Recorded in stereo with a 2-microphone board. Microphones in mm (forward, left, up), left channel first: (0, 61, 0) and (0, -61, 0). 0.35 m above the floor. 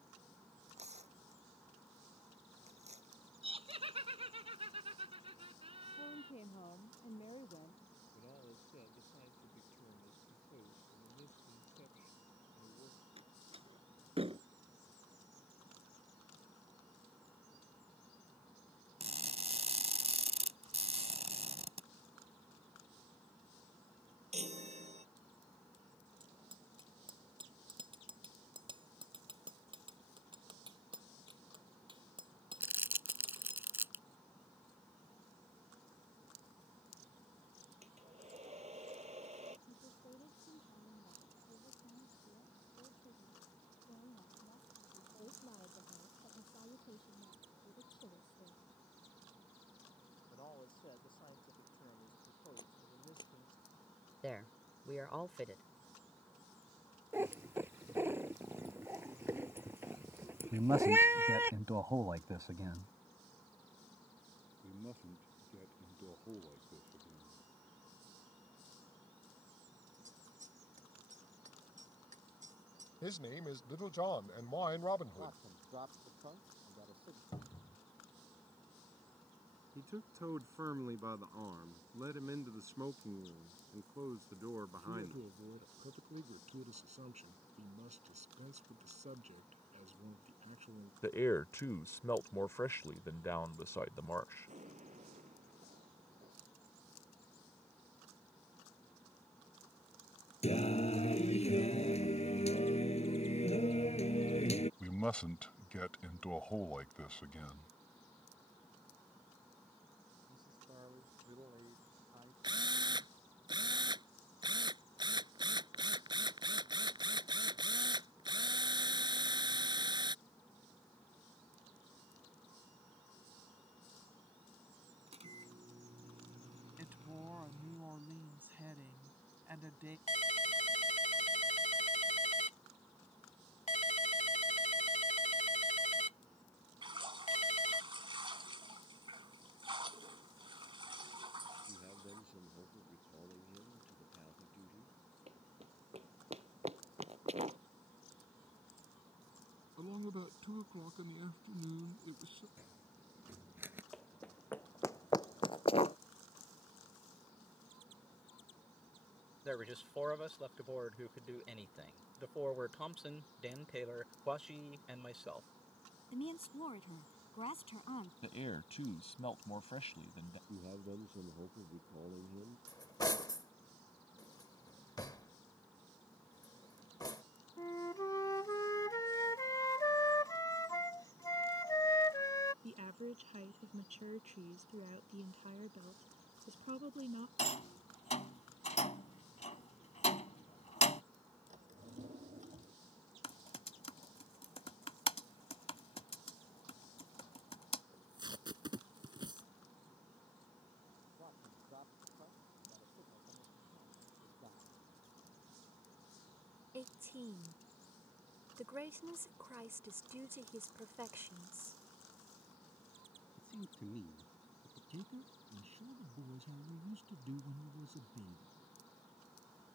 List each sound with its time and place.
0.7 s tearing paper: 65° right (ahead or behind)
3.4 s laughter: 50° right (ahead or behind)
6.0 s a woman speaking: 55° left (ahead or behind)
8.1 s a man speaking: 75° left (ahead or behind)
13.2 s a door slam: 50° right (ahead or behind)
19.0 s crushing: 60° right (ahead or behind)
24.3 s a chime: 65° right (ahead or behind)
26.2 s a bicycle bell: 40° right (ahead or behind)
32.6 s crumpling: 20° right (ahead or behind)
37.8 s a hair dryer: 65° right (ahead or behind)
39.7 s a woman speaking: 45° left (ahead or behind)
45.2 s a woman speaking: 40° left (ahead or behind)
50.3 s a man speaking: 40° left (ahead or behind)
52.6 s a camera shutter: 35° left (ahead or behind)
54.2 s a man speaking: centre (ahead or behind)
57.1 s a cat meowing: 20° right (ahead or behind)
60.5 s a man speaking: 30° right (ahead or behind)
64.6 s a man speaking: 15° right (ahead or behind)
69.9 s scissors: 85° right
73.0 s a man speaking: 35° left (ahead or behind)
75.2 s a man speaking: 50° right (ahead or behind)
77.3 s a cupboard door: 40° left (ahead or behind)
79.8 s a man speaking: 25° right (ahead or behind)
84.8 s a man speaking: 70° right (ahead or behind)
91.0 s a man speaking: 20° left (ahead or behind)
94.5 s an explosion: 80° right
100.4 s singing: 60° left (ahead or behind)
104.8 s a man speaking: 10° left (ahead or behind)
110.3 s a man speaking: 35° right (ahead or behind)
112.4 s a drill: 40° right (ahead or behind)
125.1 s a microwave: 60° right (ahead or behind)
126.8 s a woman speaking: 15° right (ahead or behind)
130.1 s a ringtone: 75° left (ahead or behind)
136.8 s a splash: 45° right (ahead or behind)
141.7 s a man speaking: 10° right (ahead or behind)
145.3 s running footsteps: 60° right (ahead or behind)
149.8 s a man speaking: 45° right (ahead or behind)
152.6 s a cupboard door: 15° right (ahead or behind)
153.9 s running footsteps: 5° left (ahead or behind); by 156.0 s 60° left (ahead or behind)
159.4 s a man speaking: 5° right (ahead or behind)
166.1 s a woman speaking: 55° left (ahead or behind)
168.2 s a man speaking: 55° left (ahead or behind)
170.5 s a man speaking: 85° right
172.7 s cutlery clinking: 30° left (ahead or behind)
177.6 s a flute: 30° left (ahead or behind)
182.6 s a woman speaking: 65° right (ahead or behind)
187.4 s a rattle: 65° left (ahead or behind)
191.5 s a drawer: 80° right
193.2 s typing on a keyboard: 55° left (ahead or behind)
197.9 s tape being pulled: 35° right (ahead or behind)
201.2 s a man speaking: 60° right (ahead or behind)
206.7 s a woman speaking: 20° right (ahead or behind)
213.4 s a man speaking: 10° left (ahead or behind)
214.9 s a man speaking: 65° right (ahead or behind)